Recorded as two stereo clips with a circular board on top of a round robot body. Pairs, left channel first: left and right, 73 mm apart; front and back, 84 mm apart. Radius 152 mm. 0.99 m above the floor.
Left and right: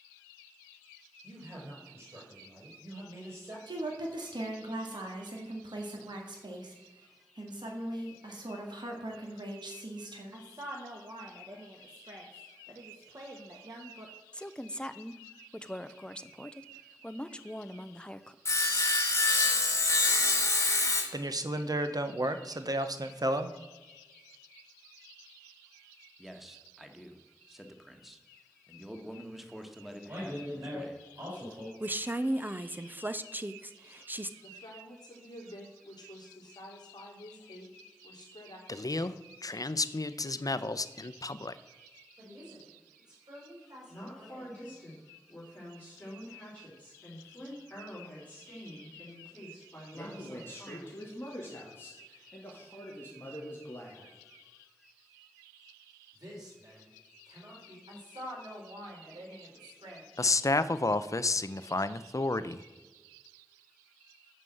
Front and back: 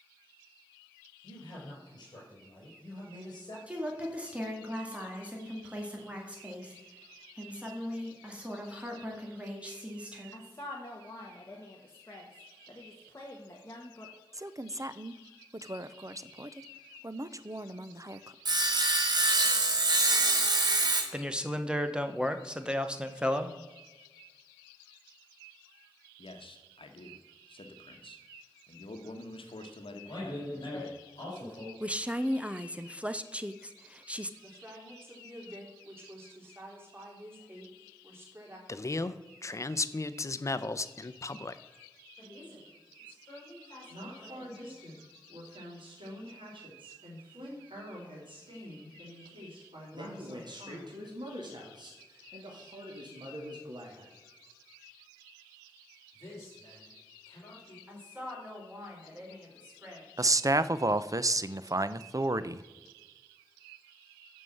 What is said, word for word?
You have not constructed light. You have made a septic. He looked at the staring glass eyes and complacent wax face, and suddenly a sort of heartbroken rage seized her. I saw no wine at any of the spreads, but it is plain that young Brook... Silk and satin, which were of course imported, were much worn among the higher class. Then your cylinder don't work, said the obstinate fellow. Yes, I do, said the prince, and the old woman was forced to let him have it. With shining eyes and flushed cheeks, she... The fragments of the event which was to satisfy his hate were spread out. Delisle transmutes his metals in public. What is it? It's firmly fastened. Not far distant were found stone hatchets and flint arrowheads stained and encased by light. He went straight to his mother's house, and the heart of his mother was glad. This, then, cannot be... I saw no wine at any of the spread. A staff of office signifying authority.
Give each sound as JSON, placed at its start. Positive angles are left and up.
{"t": 1.2, "sound": "a man speaking", "azimuth_deg": -40, "distance_m": 6.0}
{"t": 3.7, "sound": "a woman speaking", "azimuth_deg": -105, "distance_m": 2.0}
{"t": 10.3, "sound": "a woman speaking", "azimuth_deg": -60, "distance_m": 1.7}
{"t": 14.3, "sound": "a woman speaking", "azimuth_deg": 160, "distance_m": 0.7}
{"t": 18.4, "sound": "sawing", "azimuth_deg": 145, "distance_m": 1.3}
{"t": 21.1, "sound": "a man speaking", "azimuth_deg": -100, "distance_m": 1.1}
{"t": 26.2, "sound": "a man speaking", "azimuth_deg": -5, "distance_m": 1.2}
{"t": 30.1, "sound": "a man speaking", "azimuth_deg": -50, "distance_m": 5.5}
{"t": 31.8, "sound": "a woman speaking", "azimuth_deg": -120, "distance_m": 0.8}
{"t": 34.4, "sound": "a woman speaking", "azimuth_deg": 115, "distance_m": 2.5}
{"t": 38.7, "sound": "a man speaking", "azimuth_deg": 55, "distance_m": 0.6}
{"t": 42.2, "sound": "a woman speaking", "azimuth_deg": -65, "distance_m": 5.5}
{"t": 43.9, "sound": "a woman speaking", "azimuth_deg": 160, "distance_m": 3.5}
{"t": 49.9, "sound": "a man speaking", "azimuth_deg": 150, "distance_m": 2.0}
{"t": 56.1, "sound": "a man speaking", "azimuth_deg": -55, "distance_m": 4.0}
{"t": 57.9, "sound": "a woman speaking", "azimuth_deg": -105, "distance_m": 3.5}
{"t": 60.2, "sound": "a man speaking", "azimuth_deg": 130, "distance_m": 0.6}